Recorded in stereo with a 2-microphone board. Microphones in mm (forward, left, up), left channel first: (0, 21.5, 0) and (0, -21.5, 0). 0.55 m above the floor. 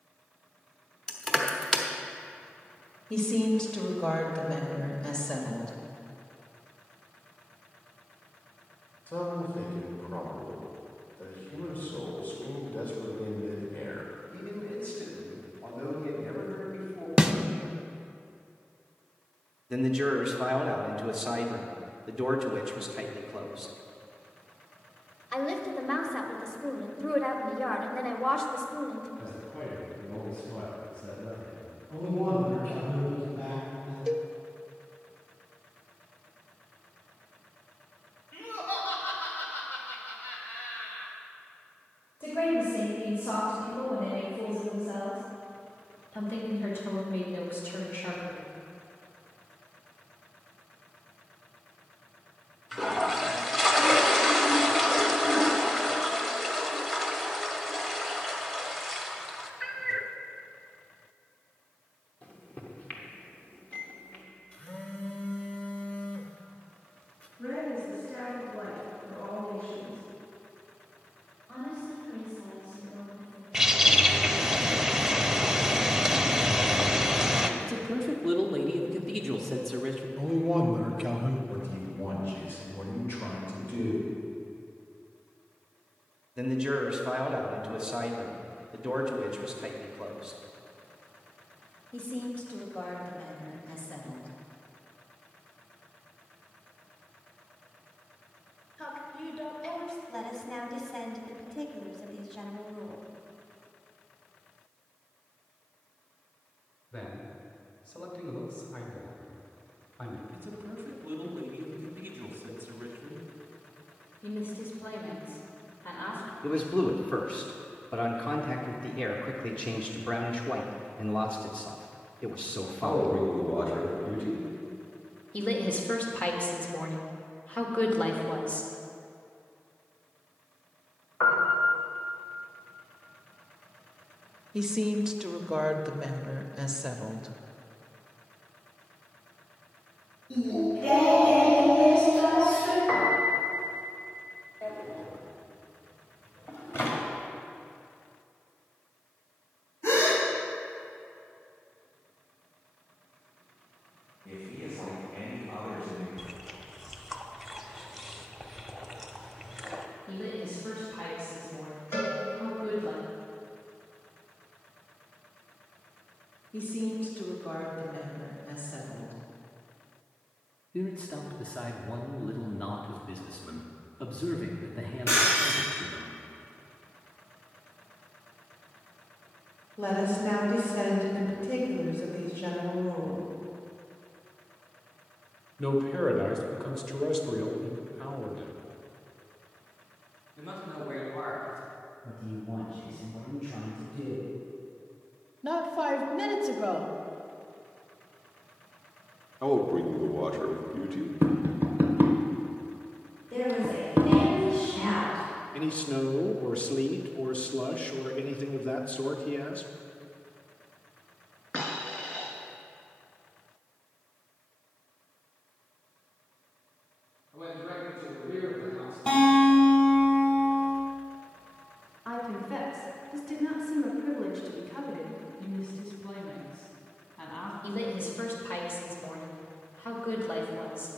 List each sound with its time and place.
1.1 s crushing: 15° left (ahead or behind), 0.9 m
3.1 s a woman speaking: 20° left (ahead or behind), 1.7 m
9.1 s a man speaking: 45° left (ahead or behind), 1.9 m
14.3 s a man speaking: 40° left (ahead or behind), 3 m
17.2 s a snare drum: 10° right (ahead or behind), 0.5 m
19.7 s a man speaking: 10° right (ahead or behind), 1.0 m
25.3 s a woman speaking: 20° left (ahead or behind), 1.1 m
29.2 s a man speaking: 30° left (ahead or behind), 3.5 m
31.9 s a man speaking: 65° left (ahead or behind), 3.5 m
34.1 s a cowbell: 15° right (ahead or behind), 0.5 m
38.3 s laughter: 55° left (ahead or behind), 2 m
42.2 s a woman speaking: 65° left (ahead or behind), 2 m
46.1 s a woman speaking: 60° left (ahead or behind), 2 m
52.7 s a toilet flushing: 5° left (ahead or behind), 0.8 m
59.6 s a cat meowing: 5° left (ahead or behind), 0.6 m
62.2 s a microwave: 35° left (ahead or behind), 1.1 m
64.5 s a phone buzzing: 30° left (ahead or behind), 0.9 m
67.4 s a woman speaking: 25° left (ahead or behind), 3.5 m
71.5 s a woman speaking: 50° left (ahead or behind), 3 m
73.5 s a bird: 5° right (ahead or behind), 0.6 m
77.6 s a man speaking: 5° left (ahead or behind), 0.8 m
80.2 s a man speaking: 5° right (ahead or behind), 0.9 m
81.5 s a man speaking: 55° left (ahead or behind), 3 m
86.4 s a man speaking: 15° right (ahead or behind), 1.0 m
91.9 s a woman speaking: 40° left (ahead or behind), 2 m
98.8 s a woman speaking: 20° left (ahead or behind), 2 m
100.1 s a woman speaking: 20° left (ahead or behind), 1.3 m
106.9 s a man speaking: 30° left (ahead or behind), 2 m
110.3 s a man speaking: 45° right (ahead or behind), 1.2 m
114.2 s a woman speaking: 55° left (ahead or behind), 2.0 m
116.4 s a man speaking: 30° left (ahead or behind), 0.8 m
122.8 s a man speaking: 50° left (ahead or behind), 2.5 m
125.3 s a woman speaking: 35° left (ahead or behind), 1.2 m
131.2 s a piano: 70° left (ahead or behind), 1.6 m
134.5 s a woman speaking: 15° right (ahead or behind), 0.6 m
140.3 s singing: 35° left (ahead or behind), 3.5 m
142.9 s a piano: 25° left (ahead or behind), 2 m
144.6 s a drawer: 70° left (ahead or behind), 1.5 m
149.8 s a gasp: 90° left, 1.7 m
154.2 s a man speaking: 50° left (ahead or behind), 2 m
156.2 s chewing: centre (ahead or behind), 0.8 m
160.1 s a woman speaking: 40° left (ahead or behind), 2.5 m
161.9 s a cowbell: 55° left (ahead or behind), 2 m
166.5 s a woman speaking: 45° left (ahead or behind), 1.4 m
170.7 s a man speaking: 30° left (ahead or behind), 0.9 m
175.1 s breaking glass: 85° left, 3.5 m
179.8 s a woman speaking: 60° left (ahead or behind), 2.5 m
185.6 s a man speaking: 10° left (ahead or behind), 1.1 m
190.4 s a man speaking: 75° left (ahead or behind), 3.5 m
192.0 s a man speaking: 40° left (ahead or behind), 3 m
195.4 s a woman speaking: 15° right (ahead or behind), 0.8 m
199.4 s a man speaking: 5° left (ahead or behind), 0.9 m
201.2 s tapping: 60° right (ahead or behind), 0.7 m
203.3 s a woman speaking: 25° left (ahead or behind), 2.5 m
205.5 s a man speaking: 30° left (ahead or behind), 0.8 m
211.5 s a dropped coin: 30° left (ahead or behind), 3.5 m
217.3 s a man speaking: 70° left (ahead or behind), 3.5 m
219.1 s a guitar: 25° left (ahead or behind), 3 m
222.1 s a woman speaking: 20° left (ahead or behind), 1.5 m
225.4 s a woman speaking: 40° left (ahead or behind), 3.5 m
227.6 s a woman speaking: 65° left (ahead or behind), 1.9 m